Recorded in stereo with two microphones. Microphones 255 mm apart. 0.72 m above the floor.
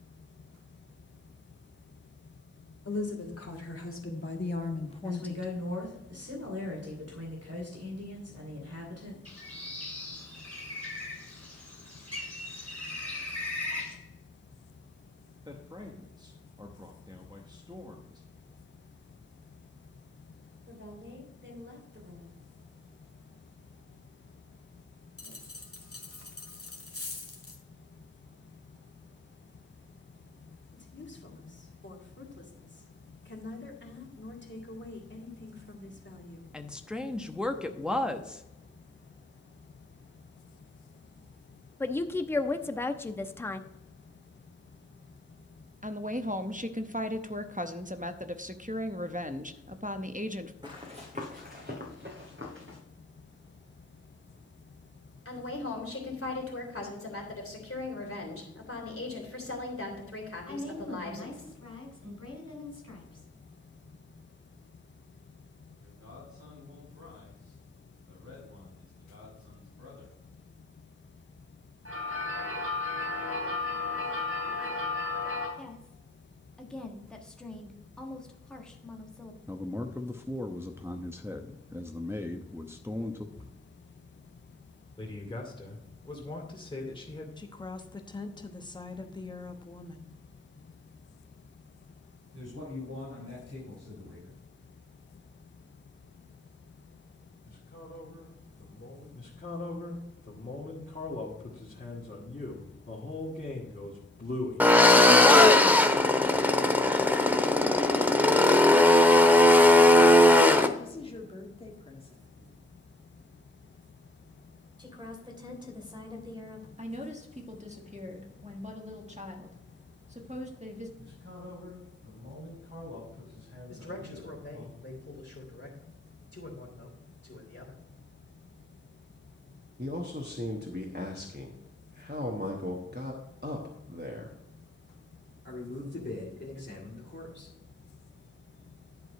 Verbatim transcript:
Elizabeth caught her husband by the arm and pointed. As we go north, the similarity between the coast Indians and the inhabitant that friends are brought down by storms. Without name, they left the room. Its usefulness or fruitlessness can neither add nor take away anything from this value. And strange work it was. But you keep your wits about you this time. On the way home, she confided to her cousins a method of securing revenge upon the agent. On the way home, she confided to her cousins a method of securing revenge upon the agent for selling them the three copies of the Lives of nicest rags and braided them in stripes. The godson won't rise. The red one is the godson's brother. Again, that strained, almost harsh monosyllable. Now the mark of the floor was upon his head, as the maid, who had stolen to... Lady Augusta was wont to say that she had... She crossed the tent to the side of the Arab woman. There's what you want on that table, said the waiter. Miss Conover, the moment, Miss Conover, the moment Karloff puts his hands on you, the whole game goes bluey. The tent to the side of the Arab. I noticed people disappeared when but a little child. Supposed they visited. Miss Conover, the moment Karloff puts his hands. His directions were obeyed. They pulled ashore directly. Two in one boat, two in the other. He also seemed to be asking how Michael got up there. I removed the bed and examined the corpse.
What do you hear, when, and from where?
2.9 s a woman speaking: 70° left (ahead or behind), 3 m; by 5.5 s 5° right (ahead or behind), 1.2 m
5.0 s a woman speaking: 70° right (ahead or behind), 2 m
9.2 s a bird: 75° right (ahead or behind), 3.5 m
15.4 s a man speaking: 15° right (ahead or behind), 0.9 m
20.7 s a woman speaking: 45° right (ahead or behind), 3.5 m
25.2 s a dropped coin: 60° left (ahead or behind), 1.6 m
30.7 s a woman speaking: 45° left (ahead or behind), 2 m
36.5 s a woman speaking: 5° right (ahead or behind), 0.8 m
41.8 s a woman speaking: 10° left (ahead or behind), 0.7 m
45.8 s a woman speaking: 30° right (ahead or behind), 0.7 m
50.6 s running footsteps: 15° right (ahead or behind), 2 m; by 52.8 s 50° right (ahead or behind), 3.5 m
55.2 s a woman speaking: 60° left (ahead or behind), 3 m
60.5 s a woman speaking: 80° right, 3.5 m
65.8 s a man speaking: 60° right (ahead or behind), 5 m
71.8 s a bell: 60° right (ahead or behind), 3.5 m
75.6 s a woman speaking: 5° left (ahead or behind), 1.5 m
79.5 s a man speaking: 10° right (ahead or behind), 0.6 m
83.4 s writing: 20° left (ahead or behind), 2 m
85.0 s a man speaking: 20° left (ahead or behind), 2 m
87.4 s a woman speaking: 15° left (ahead or behind), 1.0 m
92.3 s a man speaking: 75° right (ahead or behind), 4 m
97.4 s a man speaking: 50° left (ahead or behind), 2.5 m
99.2 s a man speaking: 35° left (ahead or behind), 1.6 m
104.6 s a drill: 5° right (ahead or behind), 0.7 m
110.8 s a woman speaking: 20° left (ahead or behind), 1.9 m
114.8 s a woman speaking: 15° right (ahead or behind), 2.5 m
116.8 s a woman speaking: 25° right (ahead or behind), 1.5 m
121.0 s a man speaking: 45° right (ahead or behind), 4 m
123.7 s a man speaking: 50° left (ahead or behind), 3 m
129.8 s a man speaking: 40° right (ahead or behind), 1.0 m
135.4 s a man speaking: 45° left (ahead or behind), 2 m